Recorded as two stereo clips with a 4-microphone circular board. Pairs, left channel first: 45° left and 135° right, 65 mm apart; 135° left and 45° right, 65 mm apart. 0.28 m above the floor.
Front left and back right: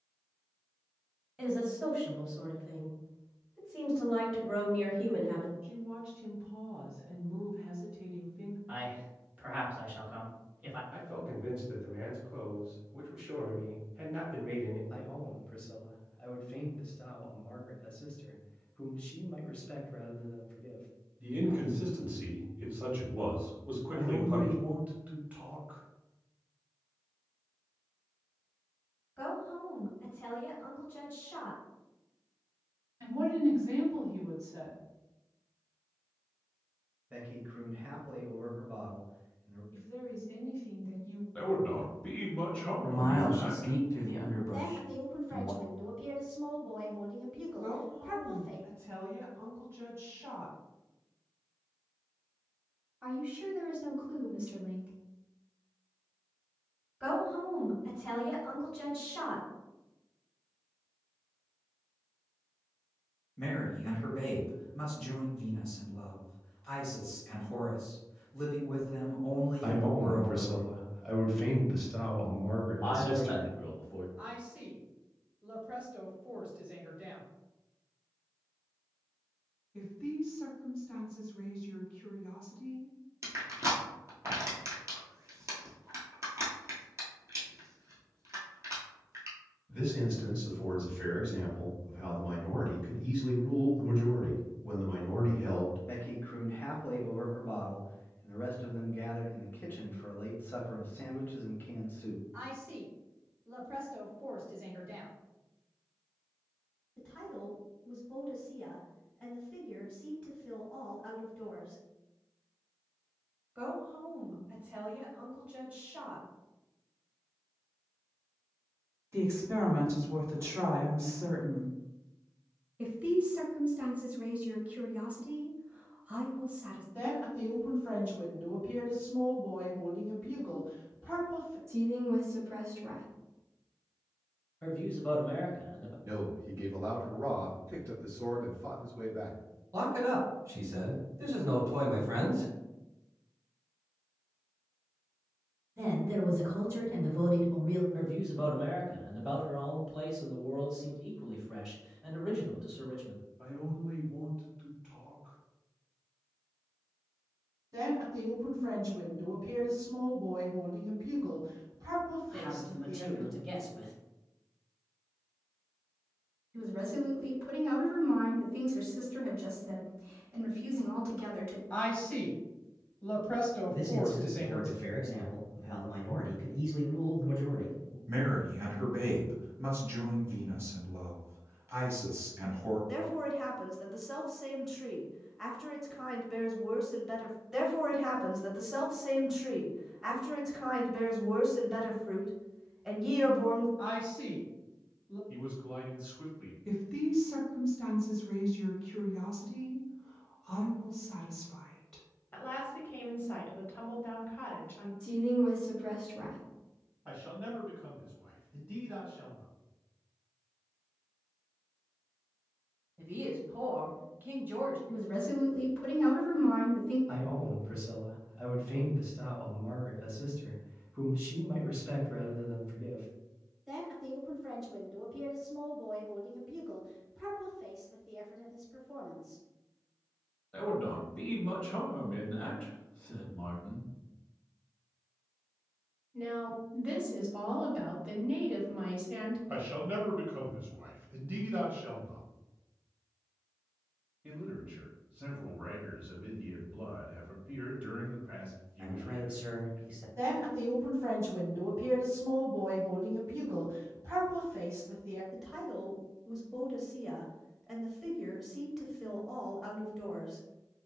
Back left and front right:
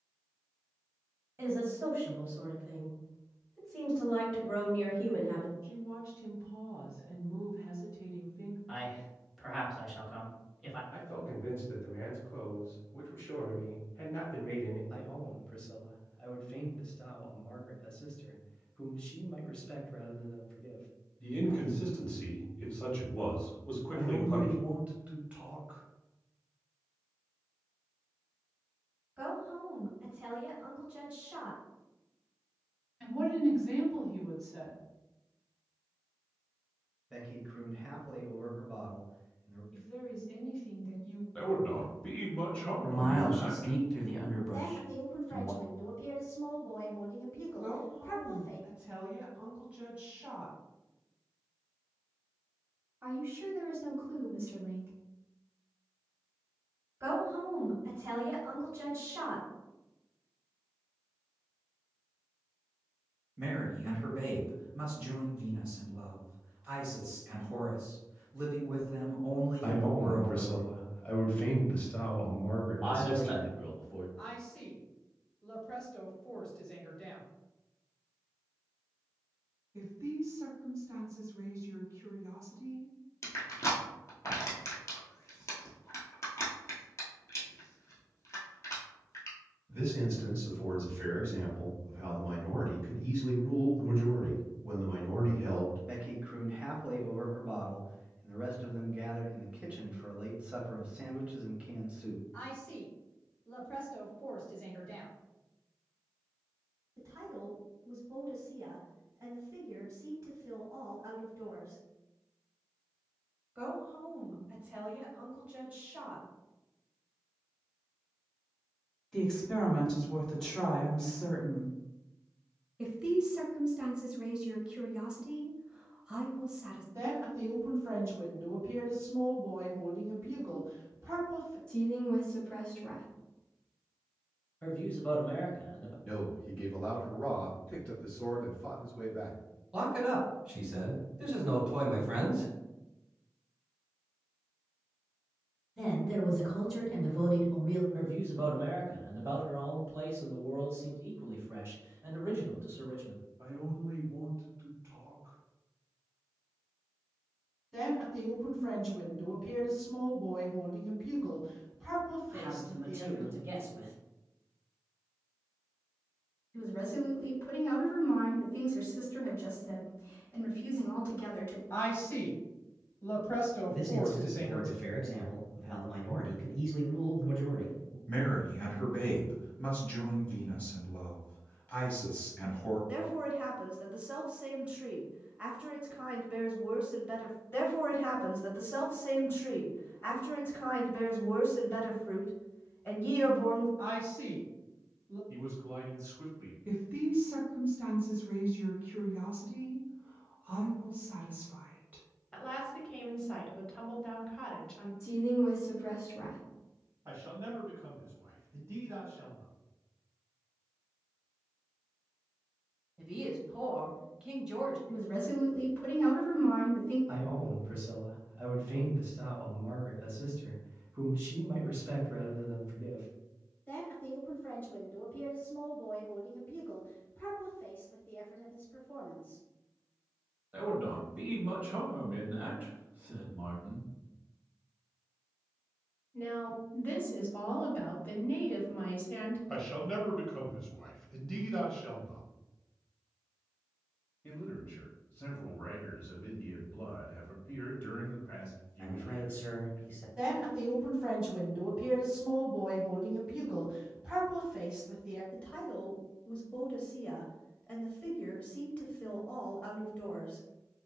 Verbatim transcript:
is a sociable sort of thing. It seems to like to grow near human habit. She watched him pause and move hesitating fingers. I perhaps I shall come. If I I felt convinced that the man's clothes, which were showing me, had not been made in I own, Priscilla, I would fain bestow on Margaret a sister, whom she might respect rather than forgive. The inconsistency, if such it was, was I quickly only punished. want to talk. Go home. I tell you, Uncle Judd's shot. And what an example he would set. Becky crooned happily over her bottle, and her If there is anything that you There would not be much For harm in miles she that. sneaked through the underbrush. Then a dimpled French window appeared a small boy holding a bugle, go purple home. face. I tell you, Uncle Judd's shot. Are you sure there is no clue, Mister Link? Go home. I tell you, Uncle Judd's shot. Mary and her babe must join Venus in love, Isis and Horus, living with them only I in the own, world. Priscilla, I would fain bestow on Margaret a I sister. respect a girl before. I see. Lepresto forced his anger down. If these circumstances raise your curiosity, This instance affords a fair example of how the minority could easily rule the majority when the minority held. Becky crooned happily over her bottle, and the rest of them gathered in the kitchen for a late supper of sandwiches and canned soup. I see. Lepresto forced his anger down. The title was Boadicea, and the figure seemed to fill all out of doors. Go home. I tell you, Uncle Judd's shot. The experiment is worth a try, I'm certain. If these circumstances raise your curiosity, I will satisfy. Then at the open French window appeared a small boy holding a bugle, purple face. Dealing with suppressed wrath. Her views about America and the... No, he gave a loud hurrah, picked up the sword, and fought his way back. Lock it up, she said. This is no toy, my friends. Then there was a cultured and devoted Aurelian. Her views about America and about her own place in the world seemed equally fresh and original to Sir Richmond. I only want to talk. Then at the open French window appeared a small boy holding a bugle, purple-faced. I haven't the material to guess with. She was resolutely putting out of her mind the things her sister had just said, and refusing altogether to. I see. Lepresto This forced instance his anger. Affords a fair example of how the minority could easily rule the majority. Mary and her babe must join Venus in love, Isis and Horus. Therefore it happens that the self-same tree, after its kind, bears worse and better. Therefore it happens that the self-same tree, after its kind, bears worse and better fruit, and ye are born with. I see. He was gliding swiftly. If these circumstances raise your curiosity, I will satisfy it. At last they came in sight of a tumble-down cottage on. Dealing with suppressed wrath. I shall never become his wife. Indeed I shall not. If he is poor, King George. She was resolutely putting out of her mind the thing. I own, Priscilla, I would fain bestow on Margaret a sister, whom she might respect rather than forgive. Then at the open French window appeared a small boy holding a bugle, purple-faced with the effort of his performance. There would not be much harm in that, said Martin. Now, this is all about the native mice and... I shall never become his wife. Indeed I shall not. In literature, several writers of Indian blood have appeared during the past few I'm afraid, years. Sir, he said. Then at the open French window appeared a small boy holding a bugle, purple-faced with the... The title was Boadicea, and the figure seemed to fill all out of doors.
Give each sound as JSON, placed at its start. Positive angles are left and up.
{"t": 1.4, "sound": "a woman speaking", "azimuth_deg": -60, "distance_m": 1.9}
{"t": 5.6, "sound": "a woman speaking", "azimuth_deg": 170, "distance_m": 2.0}
{"t": 8.7, "sound": "a man speaking", "azimuth_deg": -130, "distance_m": 1.4}
{"t": 10.9, "sound": "a man speaking", "azimuth_deg": 155, "distance_m": 1.3}
{"t": 14.9, "sound": "a man speaking", "azimuth_deg": 85, "distance_m": 0.9}
{"t": 21.2, "sound": "a man speaking", "azimuth_deg": -170, "distance_m": 1.2}
{"t": 23.9, "sound": "a man speaking", "azimuth_deg": -90, "distance_m": 1.2}
{"t": 29.2, "sound": "a woman speaking", "azimuth_deg": 10, "distance_m": 1.8}
{"t": 33.0, "sound": "a woman speaking", "azimuth_deg": -140, "distance_m": 2.0}
{"t": 37.1, "sound": "a man speaking", "azimuth_deg": -130, "distance_m": 1.1}
{"t": 39.7, "sound": "a woman speaking", "azimuth_deg": 50, "distance_m": 1.8}
{"t": 41.4, "sound": "a man speaking", "azimuth_deg": 90, "distance_m": 0.9}
{"t": 42.8, "sound": "a man speaking", "azimuth_deg": 50, "distance_m": 1.5}
{"t": 44.5, "sound": "a woman speaking", "azimuth_deg": 155, "distance_m": 1.3}
{"t": 47.6, "sound": "a woman speaking", "azimuth_deg": -110, "distance_m": 1.9}
{"t": 53.0, "sound": "a woman speaking", "azimuth_deg": -70, "distance_m": 1.3}
{"t": 57.0, "sound": "a woman speaking", "azimuth_deg": -45, "distance_m": 1.7}
{"t": 63.4, "sound": "a man speaking", "azimuth_deg": -10, "distance_m": 1.2}
{"t": 69.6, "sound": "a man speaking", "azimuth_deg": 135, "distance_m": 0.9}
{"t": 72.8, "sound": "a man speaking", "azimuth_deg": 45, "distance_m": 1.8}
{"t": 74.2, "sound": "a woman speaking", "azimuth_deg": -165, "distance_m": 1.0}
{"t": 79.7, "sound": "a woman speaking", "azimuth_deg": -30, "distance_m": 1.4}
{"t": 83.2, "sound": "crushing", "azimuth_deg": 180, "distance_m": 1.2}
{"t": 89.7, "sound": "a man speaking", "azimuth_deg": -65, "distance_m": 1.7}
{"t": 95.9, "sound": "a man speaking", "azimuth_deg": 10, "distance_m": 1.0}
{"t": 102.3, "sound": "a woman speaking", "azimuth_deg": -165, "distance_m": 1.8}
{"t": 107.0, "sound": "a woman speaking", "azimuth_deg": -25, "distance_m": 1.3}
{"t": 113.5, "sound": "a woman speaking", "azimuth_deg": -85, "distance_m": 1.4}
{"t": 119.1, "sound": "a woman speaking", "azimuth_deg": -145, "distance_m": 1.9}
{"t": 122.8, "sound": "a woman speaking", "azimuth_deg": -100, "distance_m": 0.9}
{"t": 126.9, "sound": "a woman speaking", "azimuth_deg": -65, "distance_m": 1.8}
{"t": 131.7, "sound": "a woman speaking", "azimuth_deg": -155, "distance_m": 1.7}
{"t": 134.6, "sound": "a man speaking", "azimuth_deg": 90, "distance_m": 1.0}
{"t": 136.0, "sound": "a man speaking", "azimuth_deg": -155, "distance_m": 1.6}
{"t": 139.7, "sound": "a man speaking", "azimuth_deg": -120, "distance_m": 1.7}
{"t": 145.8, "sound": "a woman speaking", "azimuth_deg": -130, "distance_m": 2.0}
{"t": 147.9, "sound": "a man speaking", "azimuth_deg": -55, "distance_m": 1.7}
{"t": 153.4, "sound": "a man speaking", "azimuth_deg": -45, "distance_m": 1.3}
{"t": 157.7, "sound": "a woman speaking", "azimuth_deg": -135, "distance_m": 1.9}
{"t": 162.3, "sound": "a man speaking", "azimuth_deg": -40, "distance_m": 1.2}
{"t": 166.5, "sound": "a woman speaking", "azimuth_deg": -175, "distance_m": 2.0}
{"t": 171.7, "sound": "a woman speaking", "azimuth_deg": 110, "distance_m": 1.2}
{"t": 173.7, "sound": "a man speaking", "azimuth_deg": 35, "distance_m": 1.7}
{"t": 178.1, "sound": "a man speaking", "azimuth_deg": -165, "distance_m": 1.3}
{"t": 182.9, "sound": "a woman speaking", "azimuth_deg": -40, "distance_m": 0.9}
{"t": 187.5, "sound": "a woman speaking", "azimuth_deg": 150, "distance_m": 1.6}
{"t": 193.8, "sound": "a woman speaking", "azimuth_deg": -5, "distance_m": 1.8}
{"t": 195.3, "sound": "a man speaking", "azimuth_deg": -60, "distance_m": 1.6}
{"t": 196.7, "sound": "a woman speaking", "azimuth_deg": -35, "distance_m": 1.5}
{"t": 202.3, "sound": "a woman speaking", "azimuth_deg": 65, "distance_m": 1.2}
{"t": 205.0, "sound": "a woman speaking", "azimuth_deg": 160, "distance_m": 1.2}
{"t": 207.1, "sound": "a man speaking", "azimuth_deg": -70, "distance_m": 1.8}
{"t": 213.0, "sound": "a woman speaking", "azimuth_deg": -115, "distance_m": 1.1}
{"t": 214.9, "sound": "a woman speaking", "azimuth_deg": 105, "distance_m": 1.7}
{"t": 217.1, "sound": "a man speaking", "azimuth_deg": -65, "distance_m": 1.3}
{"t": 223.7, "sound": "a woman speaking", "azimuth_deg": 145, "distance_m": 1.4}
{"t": 230.5, "sound": "a man speaking", "azimuth_deg": -15, "distance_m": 1.3}
{"t": 236.1, "sound": "a woman speaking", "azimuth_deg": 170, "distance_m": 1.4}
{"t": 239.5, "sound": "a man speaking", "azimuth_deg": -145, "distance_m": 1.0}
{"t": 244.2, "sound": "a man speaking", "azimuth_deg": 175, "distance_m": 1.2}
{"t": 248.8, "sound": "a man speaking", "azimuth_deg": 175, "distance_m": 1.3}
{"t": 250.2, "sound": "a woman speaking", "azimuth_deg": -115, "distance_m": 1.8}
{"t": 255.3, "sound": "a woman speaking", "azimuth_deg": 145, "distance_m": 0.9}